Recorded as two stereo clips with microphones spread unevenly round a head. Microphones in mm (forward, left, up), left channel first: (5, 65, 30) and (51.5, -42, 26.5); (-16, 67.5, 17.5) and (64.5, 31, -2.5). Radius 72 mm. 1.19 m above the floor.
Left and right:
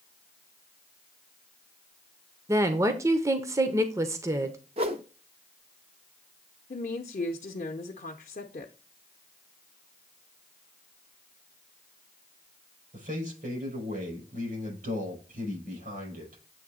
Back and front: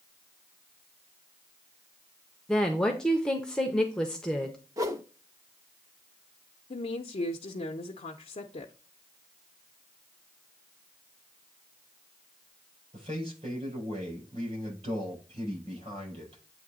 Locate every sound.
2.5 s a woman speaking: 110° right, 0.6 m
4.8 s a whoosh: 85° right, 0.5 m
6.7 s a woman speaking: 145° left, 0.6 m
12.9 s a man speaking: 65° right, 5 m